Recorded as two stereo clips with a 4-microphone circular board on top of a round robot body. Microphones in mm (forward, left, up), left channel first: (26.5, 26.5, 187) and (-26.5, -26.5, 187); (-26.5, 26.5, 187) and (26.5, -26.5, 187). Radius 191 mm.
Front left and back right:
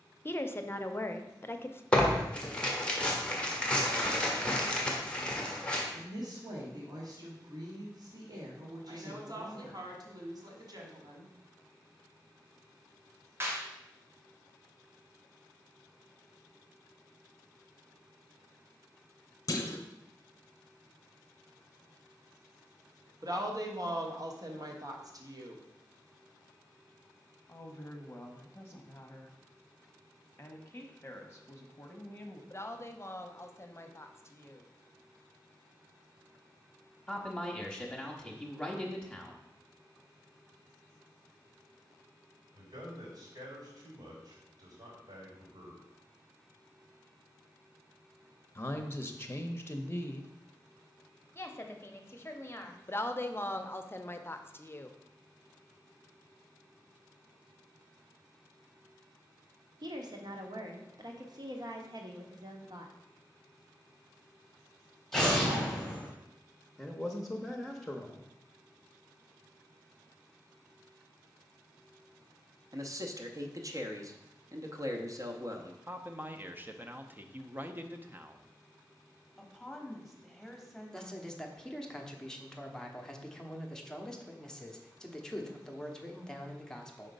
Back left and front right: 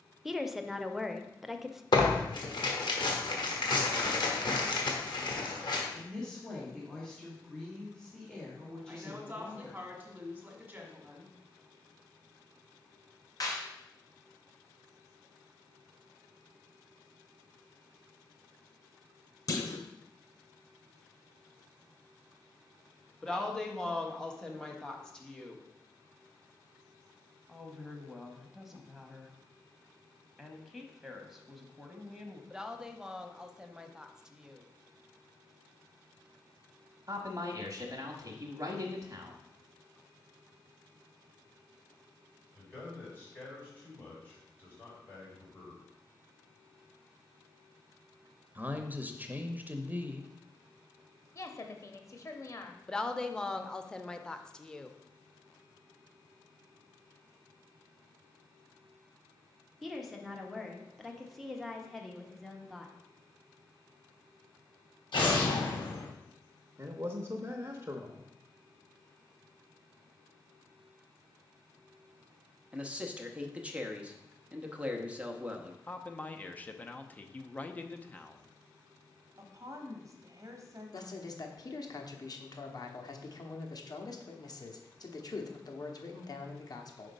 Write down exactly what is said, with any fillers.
Peter said not a word, but I could. In this way, the oyster breathes the air, which I is know in it's the awfully water. hard to lose like a gentleman. But all day long, I'll send my thoughts to you. Oh, very well. It doesn't matter. And Kate Ferris was accordingly in. But all day long, I'll send my thoughts to you. Hop in my airship and I'll take you right into town. A gun that scatters too much does not bag the bird. Times has changed indeed. Yes, said the Phoenix, you certainly are. But all day long, I'll send my thoughts to you. Peter said not a word, but I could see his eyes heavy with his own thought. And it wasn't so bad after all. And the sister ate the cherries and declared herself wealthy. Hop in my airship and I'll take you right into town. Upon this, the hare said... Lesson is that Peter's contribution to our Bible has become one of the strongest witnesses to the truth of the words written down in the Gospel.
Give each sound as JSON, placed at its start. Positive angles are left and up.
{"t": 0.2, "sound": "a woman speaking", "azimuth_deg": 40, "distance_m": 0.8}
{"t": 1.9, "sound": "tearing paper", "azimuth_deg": 120, "distance_m": 1.3}
{"t": 5.9, "sound": "a woman speaking", "azimuth_deg": -145, "distance_m": 1.9}
{"t": 8.9, "sound": "a woman speaking", "azimuth_deg": -115, "distance_m": 1.8}
{"t": 13.4, "sound": "a clap", "azimuth_deg": 170, "distance_m": 1.8}
{"t": 19.5, "sound": "a clunk", "azimuth_deg": 90, "distance_m": 0.8}
{"t": 23.2, "sound": "a woman speaking", "azimuth_deg": -145, "distance_m": 1.3}
{"t": 27.5, "sound": "a woman speaking", "azimuth_deg": 45, "distance_m": 1.2}
{"t": 32.5, "sound": "a woman speaking", "azimuth_deg": 30, "distance_m": 0.9}
{"t": 37.1, "sound": "a man speaking", "azimuth_deg": -25, "distance_m": 1.2}
{"t": 42.5, "sound": "a man speaking", "azimuth_deg": -160, "distance_m": 3.5}
{"t": 48.5, "sound": "a man speaking", "azimuth_deg": 5, "distance_m": 0.8}
{"t": 51.4, "sound": "a woman speaking", "azimuth_deg": 95, "distance_m": 1.1}
{"t": 52.9, "sound": "a woman speaking", "azimuth_deg": 60, "distance_m": 0.8}
{"t": 59.8, "sound": "a woman speaking", "azimuth_deg": -135, "distance_m": 1.2}
{"t": 65.1, "sound": "an explosion", "azimuth_deg": 130, "distance_m": 1.7}
{"t": 66.8, "sound": "a man speaking", "azimuth_deg": -35, "distance_m": 1.0}
{"t": 72.7, "sound": "a man speaking", "azimuth_deg": -115, "distance_m": 1.0}
{"t": 75.9, "sound": "a man speaking", "azimuth_deg": -175, "distance_m": 0.8}
{"t": 79.4, "sound": "a woman speaking", "azimuth_deg": -40, "distance_m": 1.5}
{"t": 80.9, "sound": "a man speaking", "azimuth_deg": 125, "distance_m": 1.2}